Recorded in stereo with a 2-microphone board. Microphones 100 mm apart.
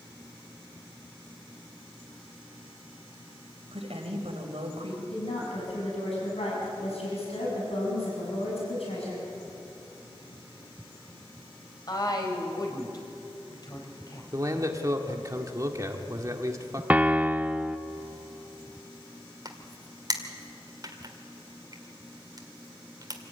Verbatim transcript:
Could any but a low creep did not go through the door to the right, lest he disturb the bones of the lords of the treasure. I wouldn't, retorted the captain. The land that Philip had come to look at was at least fucking...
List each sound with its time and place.
3.7 s a woman speaking: 80° right, 4.5 m
5.1 s a woman speaking: 80° left, 7.5 m
11.9 s a woman speaking: 40° left (ahead or behind), 4 m
14.3 s a man speaking: 35° right (ahead or behind), 1.8 m
16.9 s a piano: 15° right (ahead or behind), 0.5 m
19.4 s a crack: 40° right (ahead or behind), 2 m